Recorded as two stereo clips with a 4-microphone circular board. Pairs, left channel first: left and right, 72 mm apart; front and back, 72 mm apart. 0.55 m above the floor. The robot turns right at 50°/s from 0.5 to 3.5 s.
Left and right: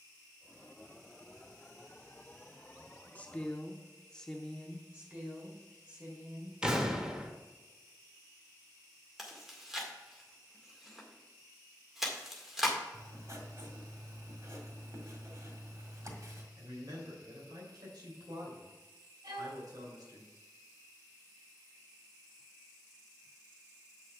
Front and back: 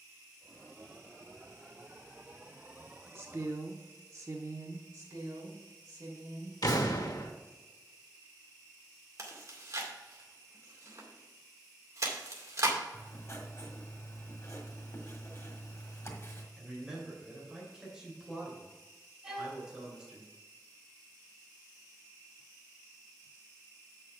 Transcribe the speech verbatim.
Still, Simeon, still, Simeon. And remember that if I catch you plotting, I will tell Mister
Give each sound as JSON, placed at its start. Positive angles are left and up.
{"t": 3.1, "sound": "a woman speaking", "azimuth_deg": 150, "distance_m": 0.8}
{"t": 4.9, "sound": "a woman speaking", "azimuth_deg": -155, "distance_m": 2.5}
{"t": 6.6, "sound": "an explosion", "azimuth_deg": -10, "distance_m": 1.1}
{"t": 9.2, "sound": "chewing", "azimuth_deg": -175, "distance_m": 2.0}
{"t": 12.9, "sound": "writing", "azimuth_deg": -50, "distance_m": 1.9}
{"t": 16.6, "sound": "a man speaking", "azimuth_deg": -100, "distance_m": 3.0}
{"t": 19.2, "sound": "a violin", "azimuth_deg": -95, "distance_m": 2.5}